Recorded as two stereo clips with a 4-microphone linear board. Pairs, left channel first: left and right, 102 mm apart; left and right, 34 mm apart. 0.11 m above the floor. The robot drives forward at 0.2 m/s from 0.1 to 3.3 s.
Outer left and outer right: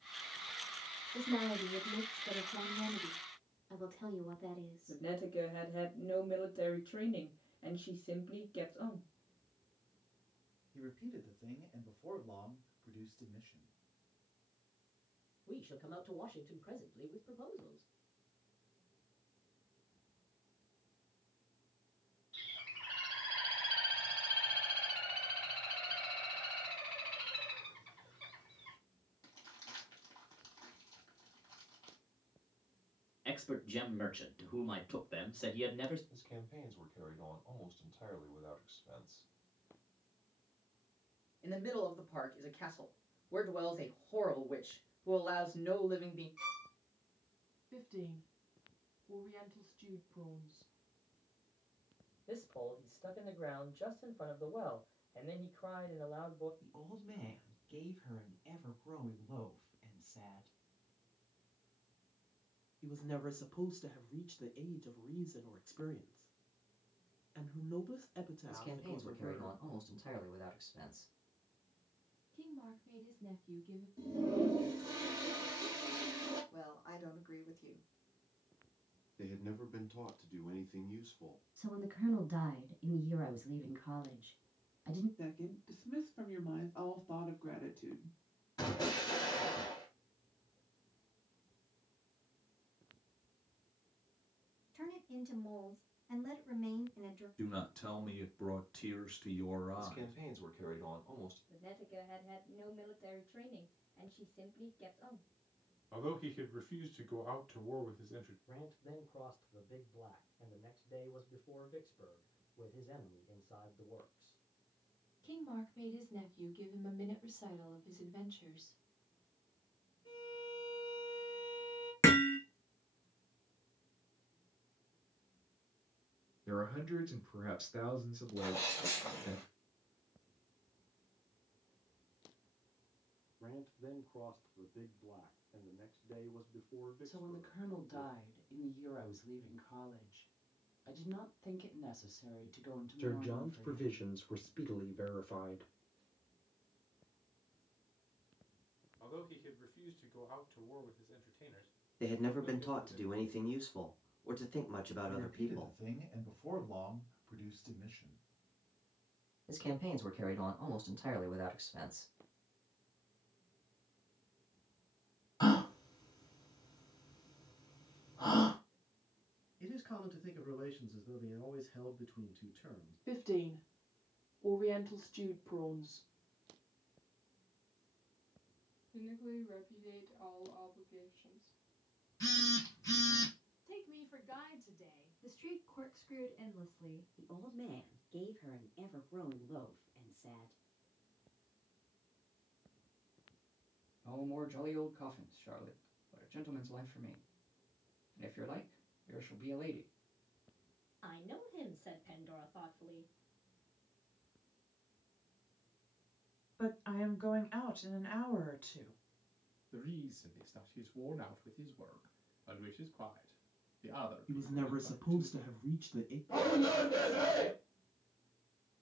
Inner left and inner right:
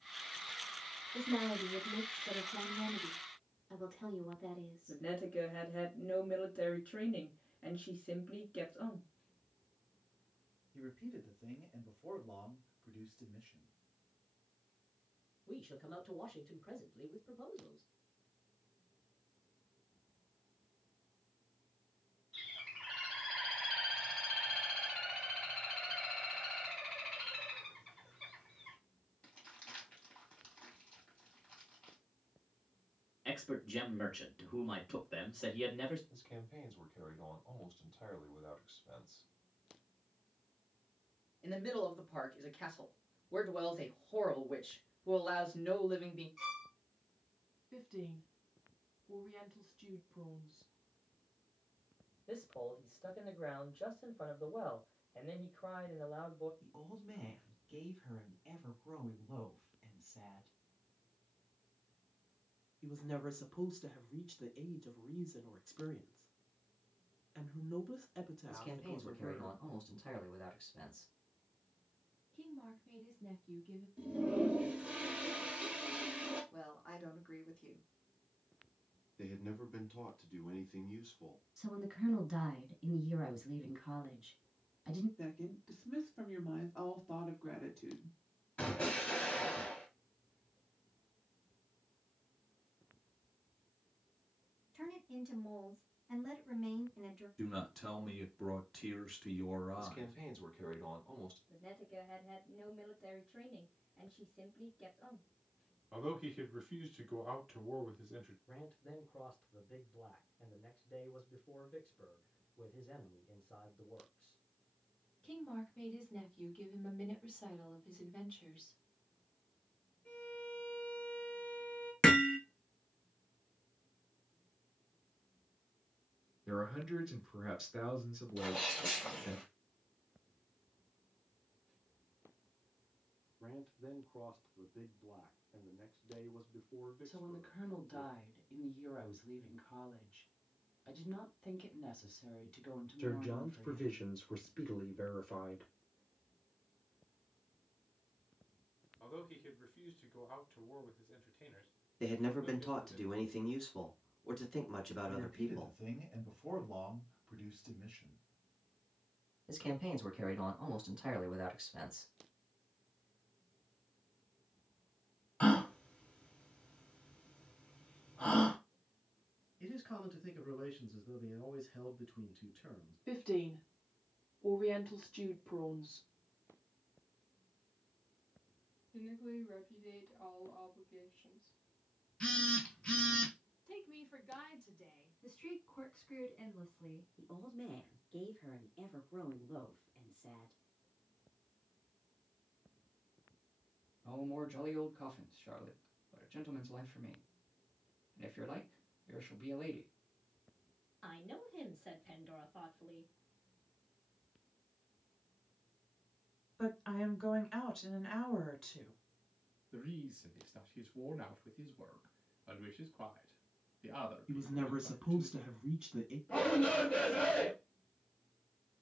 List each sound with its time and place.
1.1 s a woman speaking: 5° left (ahead or behind), 1.5 m
4.9 s a woman speaking: 50° left (ahead or behind), 2 m
10.7 s a man speaking: 5° right (ahead or behind), 1.9 m
15.5 s a man speaking: 20° left (ahead or behind), 1.5 m
22.3 s a bird: 20° left (ahead or behind), 2.5 m
29.2 s crumpling: 35° left (ahead or behind), 2.5 m
33.2 s a man speaking: 10° left (ahead or behind), 1.8 m
36.1 s a man speaking: 10° left (ahead or behind), 2.5 m
41.4 s a man speaking: 20° left (ahead or behind), 1.4 m
46.4 s a violin: 10° right (ahead or behind), 1.0 m
47.7 s a woman speaking: 15° right (ahead or behind), 1.2 m
52.3 s a man speaking: 30° left (ahead or behind), 2 m
56.6 s a woman speaking: 10° left (ahead or behind), 2.5 m
62.8 s a woman speaking: 10° left (ahead or behind), 1.1 m
68.5 s a man speaking: 25° left (ahead or behind), 1.5 m
72.3 s a woman speaking: 15° left (ahead or behind), 2 m
74.0 s a toilet flushing: 30° right (ahead or behind), 1.2 m
76.5 s a woman speaking: 30° left (ahead or behind), 1.3 m
79.2 s a man speaking: 20° left (ahead or behind), 2 m
81.6 s a woman speaking: 15° right (ahead or behind), 1.1 m
85.2 s a woman speaking: 15° left (ahead or behind), 2 m
88.6 s an explosion: 40° left (ahead or behind), 1.4 m
94.7 s a woman speaking: centre (ahead or behind), 1.6 m
97.4 s a man speaking: 10° left (ahead or behind), 1.1 m
99.8 s a man speaking: 25° left (ahead or behind), 1.6 m
101.5 s a woman speaking: 10° left (ahead or behind), 1.9 m
105.9 s a man speaking: 5° right (ahead or behind), 1.6 m
108.5 s a man speaking: 40° left (ahead or behind), 2.5 m
115.2 s a woman speaking: 35° left (ahead or behind), 2.5 m
120.0 s a violin: 50° left (ahead or behind), 0.7 m
122.0 s hammering: 25° left (ahead or behind), 0.7 m
126.5 s a man speaking: 10° right (ahead or behind), 1.6 m
128.4 s a sneeze: 30° left (ahead or behind), 2 m
133.4 s a man speaking: 25° left (ahead or behind), 2 m
137.1 s a woman speaking: 30° left (ahead or behind), 1.6 m
143.0 s a man speaking: 15° left (ahead or behind), 2.5 m
149.0 s a man speaking: 35° left (ahead or behind), 1.4 m
152.0 s a man speaking: 15° left (ahead or behind), 1.1 m
155.1 s a man speaking: 10° right (ahead or behind), 1.9 m
159.5 s a man speaking: 20° right (ahead or behind), 1.5 m
165.4 s a gasp: 45° left (ahead or behind), 0.8 m
169.6 s a man speaking: 10° left (ahead or behind), 1.5 m
173.1 s a woman speaking: 30° left (ahead or behind), 2.5 m
178.9 s a woman speaking: 35° left (ahead or behind), 2.5 m
182.2 s a phone buzzing: 30° left (ahead or behind), 1.2 m
183.7 s a woman speaking: 30° left (ahead or behind), 1.5 m
185.2 s a woman speaking: 25° left (ahead or behind), 1.3 m
187.2 s a woman speaking: 20° left (ahead or behind), 2 m
194.0 s a man speaking: 20° left (ahead or behind), 2.5 m
201.0 s a woman speaking: 25° left (ahead or behind), 2 m
206.6 s a woman speaking: 15° left (ahead or behind), 1.2 m
209.7 s a man speaking: 25° right (ahead or behind), 1.1 m
214.3 s a woman speaking: 20° right (ahead or behind), 1.1 m
216.3 s a shout: 40° left (ahead or behind), 1.6 m